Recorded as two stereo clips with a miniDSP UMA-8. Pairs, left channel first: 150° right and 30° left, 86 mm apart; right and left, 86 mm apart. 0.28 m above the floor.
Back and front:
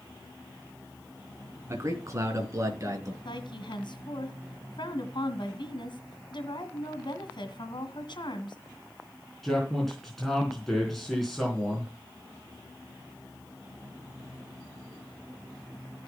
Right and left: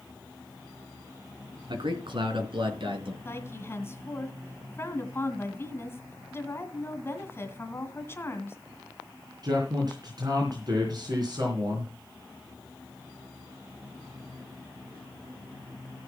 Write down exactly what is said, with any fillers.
A great cloud of blood dyed the Psyche henceforth, frowned upon by Venus, derived no benefit from all her charms. Jack went to town today to see someone.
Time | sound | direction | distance
1.7 | a man speaking | 80° left | 2.5 m
3.2 | a woman speaking | 150° right | 2 m
9.4 | a man speaking | 120° left | 3.5 m